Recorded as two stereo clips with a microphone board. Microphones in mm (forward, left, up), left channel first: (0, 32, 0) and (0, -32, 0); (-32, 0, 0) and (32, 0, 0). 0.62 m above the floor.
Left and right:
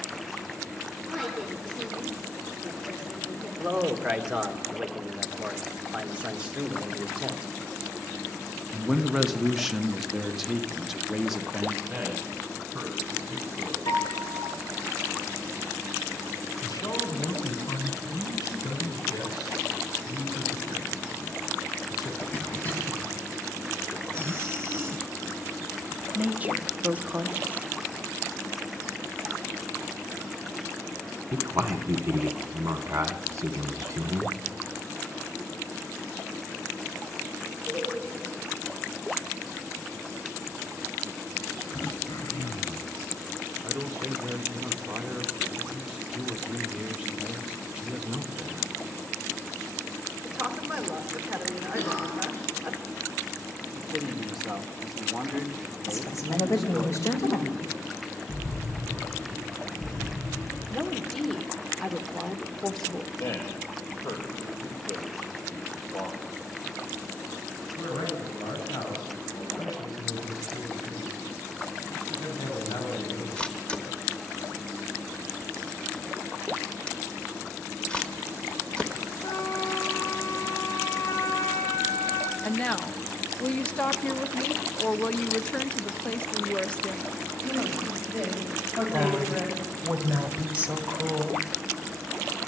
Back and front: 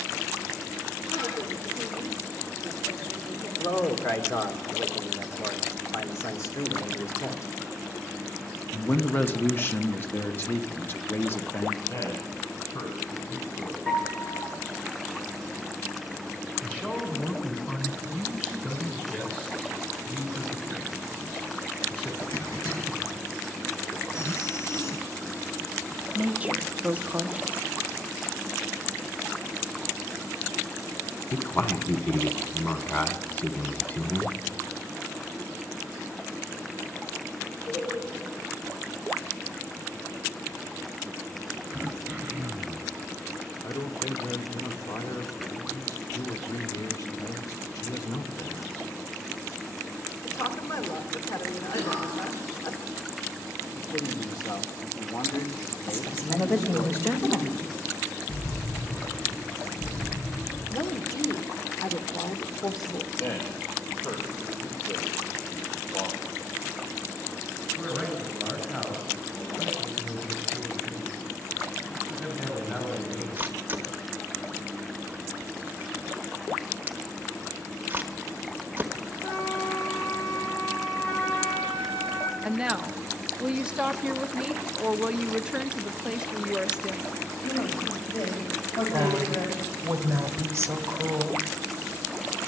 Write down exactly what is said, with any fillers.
Hello, cried Charles, awakening at once to find the sun streaming into his tent. And when the resolution was there taken to raise a bent head, Charles wanted to find three study steps into the tent. Nature will push. Be quiet, you idiot, Murtaugh, signaled to him. I don't think there's been a fire for two or three years now. We have no fire. The talk of my love for Katerina Ivanovna. Kidding yourself. You wondered. A specimen of a Danish gentleman. No, indeed, I replied forthwith. Then, first, you say, walk. We're right at the large house. And now, will you stop here with me, or will you return to the place where you are staying? You may cease today, or David would not be so cruel.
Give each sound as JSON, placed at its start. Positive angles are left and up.
{"t": 1.1, "sound": "a woman speaking", "azimuth_deg": 175, "distance_m": 10.0}
{"t": 3.6, "sound": "a man speaking", "azimuth_deg": -160, "distance_m": 2.0}
{"t": 8.7, "sound": "a man speaking", "azimuth_deg": -170, "distance_m": 0.9}
{"t": 11.9, "sound": "a man speaking", "azimuth_deg": -150, "distance_m": 2.5}
{"t": 13.9, "sound": "a piano", "azimuth_deg": 105, "distance_m": 2.5}
{"t": 16.6, "sound": "a man speaking", "azimuth_deg": 105, "distance_m": 4.5}
{"t": 22.2, "sound": "a zipper", "azimuth_deg": 155, "distance_m": 10.0}
{"t": 24.1, "sound": "a zipper", "azimuth_deg": -140, "distance_m": 2.0}
{"t": 26.1, "sound": "a woman speaking", "azimuth_deg": -50, "distance_m": 0.8}
{"t": 31.3, "sound": "a man speaking", "azimuth_deg": -125, "distance_m": 1.5}
{"t": 37.6, "sound": "laughter", "azimuth_deg": 160, "distance_m": 10.0}
{"t": 41.7, "sound": "throat clearing", "azimuth_deg": 80, "distance_m": 1.0}
{"t": 43.6, "sound": "a man speaking", "azimuth_deg": -160, "distance_m": 1.9}
{"t": 50.2, "sound": "a woman speaking", "azimuth_deg": -165, "distance_m": 2.5}
{"t": 51.7, "sound": "a cough", "azimuth_deg": 145, "distance_m": 8.5}
{"t": 53.8, "sound": "a man speaking", "azimuth_deg": -175, "distance_m": 1.5}
{"t": 55.9, "sound": "a woman speaking", "azimuth_deg": 125, "distance_m": 3.0}
{"t": 58.3, "sound": "an explosion", "azimuth_deg": 135, "distance_m": 6.5}
{"t": 60.7, "sound": "a woman speaking", "azimuth_deg": 175, "distance_m": 1.2}
{"t": 63.2, "sound": "a man speaking", "azimuth_deg": 135, "distance_m": 3.0}
{"t": 67.8, "sound": "a man speaking", "azimuth_deg": 105, "distance_m": 7.0}
{"t": 73.4, "sound": "a camera shutter", "azimuth_deg": 30, "distance_m": 1.3}
{"t": 79.2, "sound": "a flute", "azimuth_deg": 120, "distance_m": 2.5}
{"t": 82.4, "sound": "a woman speaking", "azimuth_deg": 50, "distance_m": 0.6}
{"t": 87.4, "sound": "a man speaking", "azimuth_deg": -175, "distance_m": 3.5}
{"t": 88.9, "sound": "a woman speaking", "azimuth_deg": -25, "distance_m": 1.3}